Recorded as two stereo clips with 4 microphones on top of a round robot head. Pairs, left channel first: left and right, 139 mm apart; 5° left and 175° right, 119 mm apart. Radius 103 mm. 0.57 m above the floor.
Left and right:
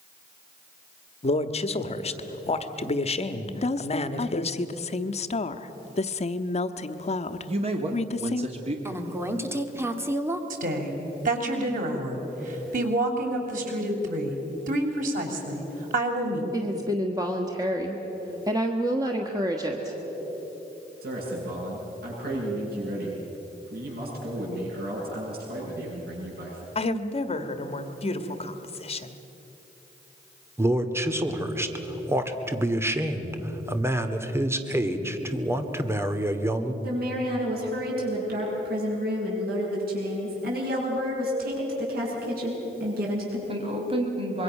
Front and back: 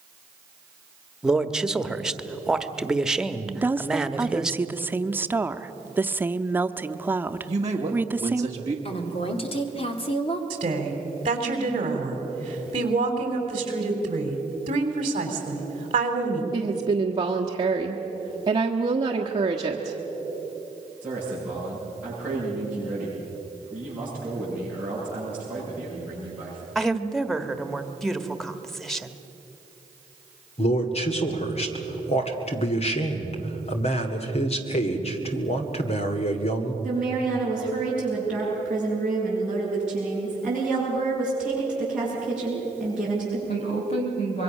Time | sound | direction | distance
1.2 | a man speaking | 100° left | 1.3 m
3.5 | a woman speaking | 115° left | 0.9 m
7.5 | a man speaking | 120° right | 1.5 m
8.8 | a woman speaking | 20° right | 2 m
10.5 | a woman speaking | 125° right | 3 m
16.5 | a woman speaking | 140° right | 1.4 m
21.0 | a man speaking | 95° right | 9 m
26.8 | a woman speaking | 90° left | 1.6 m
30.6 | a man speaking | 20° right | 2.0 m
36.8 | a woman speaking | 90° right | 7.5 m
43.5 | a woman speaking | 40° right | 4 m